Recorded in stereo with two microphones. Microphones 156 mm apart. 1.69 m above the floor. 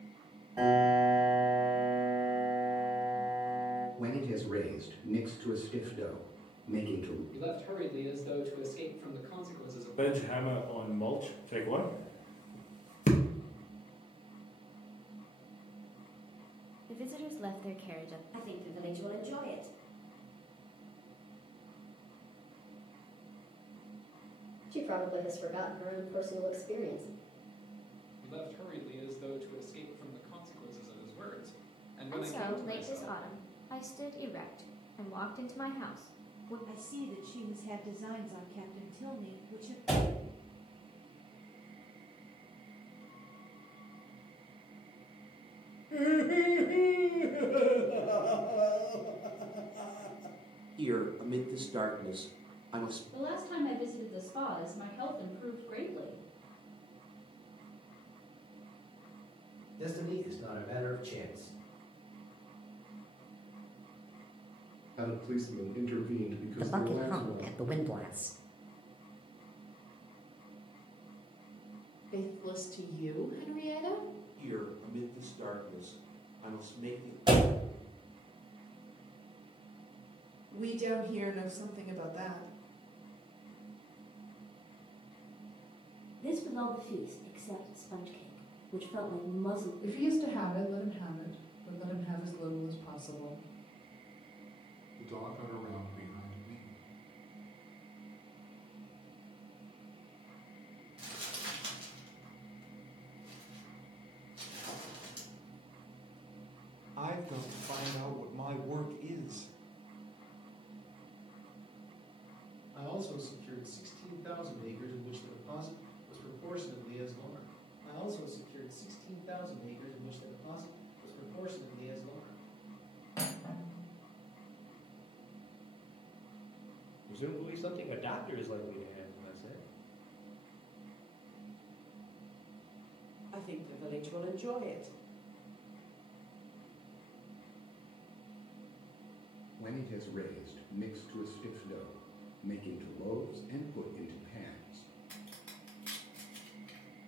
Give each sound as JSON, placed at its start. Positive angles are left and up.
{"t": 0.6, "sound": "a piano", "side_deg": -25, "distance_m": 1.3}
{"t": 4.0, "sound": "a man speaking", "side_deg": -60, "distance_m": 1.6}
{"t": 7.3, "sound": "a man speaking", "side_deg": -85, "distance_m": 1.8}
{"t": 10.0, "sound": "hammering", "side_deg": 55, "distance_m": 0.6}
{"t": 16.9, "sound": "a woman speaking", "side_deg": -10, "distance_m": 0.6}
{"t": 18.3, "sound": "a woman speaking", "side_deg": -60, "distance_m": 1.3}
{"t": 24.7, "sound": "a woman speaking", "side_deg": -45, "distance_m": 1.5}
{"t": 28.2, "sound": "a man speaking", "side_deg": 5, "distance_m": 1.2}
{"t": 32.1, "sound": "a woman speaking", "side_deg": 20, "distance_m": 0.7}
{"t": 36.7, "sound": "a woman speaking", "side_deg": -65, "distance_m": 0.6}
{"t": 39.9, "sound": "a door slam", "side_deg": 0, "distance_m": 1.5}
{"t": 45.9, "sound": "laughter", "side_deg": 65, "distance_m": 0.8}
{"t": 50.8, "sound": "a man speaking", "side_deg": -30, "distance_m": 0.7}
{"t": 53.1, "sound": "a woman speaking", "side_deg": -80, "distance_m": 1.9}
{"t": 59.8, "sound": "a man speaking", "side_deg": -40, "distance_m": 2.0}
{"t": 65.0, "sound": "a man speaking", "side_deg": -75, "distance_m": 1.6}
{"t": 66.5, "sound": "a man speaking", "side_deg": -10, "distance_m": 0.6}
{"t": 72.1, "sound": "a woman speaking", "side_deg": 70, "distance_m": 0.8}
{"t": 74.4, "sound": "a man speaking", "side_deg": -50, "distance_m": 1.0}
{"t": 77.3, "sound": "a door slam", "side_deg": -35, "distance_m": 0.8}
{"t": 80.5, "sound": "a woman speaking", "side_deg": -50, "distance_m": 0.8}
{"t": 86.2, "sound": "a woman speaking", "side_deg": -10, "distance_m": 1.0}
{"t": 89.8, "sound": "a woman speaking", "side_deg": 30, "distance_m": 1.3}
{"t": 95.0, "sound": "a man speaking", "side_deg": -40, "distance_m": 1.1}
{"t": 101.0, "sound": "crumpling", "side_deg": -35, "distance_m": 1.2}
{"t": 107.0, "sound": "a man speaking", "side_deg": -50, "distance_m": 0.6}
{"t": 112.7, "sound": "a man speaking", "side_deg": -10, "distance_m": 1.8}
{"t": 117.8, "sound": "a man speaking", "side_deg": 45, "distance_m": 1.2}
{"t": 123.2, "sound": "cutlery clinking", "side_deg": 20, "distance_m": 0.8}
{"t": 127.1, "sound": "a man speaking", "side_deg": 45, "distance_m": 0.6}
{"t": 133.3, "sound": "a woman speaking", "side_deg": -35, "distance_m": 0.9}
{"t": 139.6, "sound": "a man speaking", "side_deg": 75, "distance_m": 0.5}
{"t": 145.1, "sound": "a crack", "side_deg": 10, "distance_m": 1.5}